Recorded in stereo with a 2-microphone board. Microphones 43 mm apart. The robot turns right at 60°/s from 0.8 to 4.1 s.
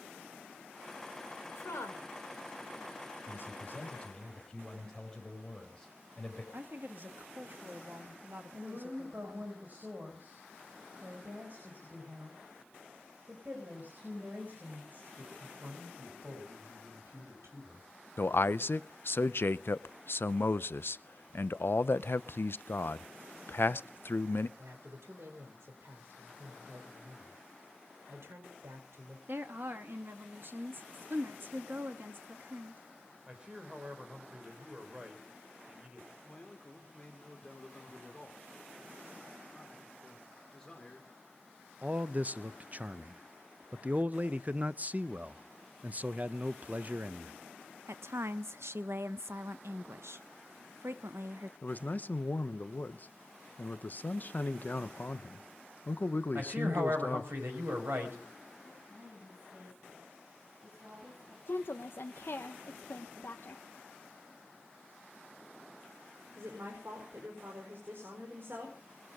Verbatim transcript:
Frog. Lucy presented to me with a few unintelligible words. And a I think it is a cultural one, not a physical one. In the room above one of the stores, where a dance was to be held, the fiddlers tuned their instruments. So Isaac, so Jacob, so Moses, and all that have pleased God, passed through many... After the two millions had passed from the I turned it back to look... There are, in revolutions, swimmers who go against the current. I fear, however, Humphrey, that you are right. My uncle made no doubt about it at all. I desired... All this looked charming, but the old lady could not see well, and so had no pleasure in it. At times, she lay in silent anguish. Frequently, her... It was nice and warm in the woods, and with the sun shining down upon him, Uncle Wiggily... I fear, however, Humphrey, that you are right. Gentleness and care, explained the doctor. Is it my fault that your father has dishonored himself?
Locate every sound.
1.6 s a woman speaking: 85° left, 3.5 m; by 2.1 s 115° left, 3.5 m
3.3 s a man speaking: 115° left, 5.5 m; by 6.4 s 165° left, 5.5 m
6.5 s a woman speaking: 50° right (ahead or behind), 2 m
8.5 s a woman speaking: 40° right (ahead or behind), 4.5 m
15.2 s a man speaking: 75° right (ahead or behind), 7.5 m
18.2 s a man speaking: 55° left (ahead or behind), 0.6 m
24.6 s a man speaking: 70° right (ahead or behind), 3.5 m
29.3 s a woman speaking: 55° right (ahead or behind), 2 m
33.3 s a man speaking: 25° right (ahead or behind), 4 m
36.2 s a man speaking: 15° left (ahead or behind), 3.5 m
41.8 s a man speaking: 35° right (ahead or behind), 0.5 m
47.9 s a woman speaking: 75° right (ahead or behind), 0.7 m
51.6 s a man speaking: 40° left (ahead or behind), 1.0 m
56.4 s a man speaking: 65° right (ahead or behind), 5.5 m
58.6 s a woman speaking: 35° right (ahead or behind), 8 m
61.5 s a woman speaking: 60° left (ahead or behind), 1.1 m
66.4 s a woman speaking: 65° right (ahead or behind), 5 m